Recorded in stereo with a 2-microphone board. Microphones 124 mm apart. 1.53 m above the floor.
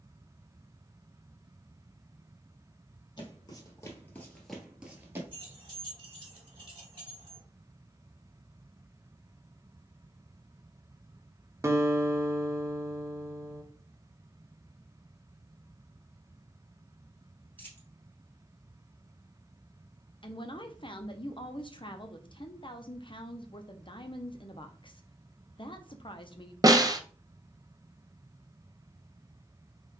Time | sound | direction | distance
3.2 | footsteps | 40° left (ahead or behind) | 1.9 m
5.3 | keys jangling | 40° right (ahead or behind) | 2.0 m
11.6 | a guitar | 25° right (ahead or behind) | 0.7 m
17.6 | a dropped coin | 15° left (ahead or behind) | 1.6 m
20.2 | a woman speaking | 40° left (ahead or behind) | 0.7 m
26.6 | a snare drum | 30° right (ahead or behind) | 0.6 m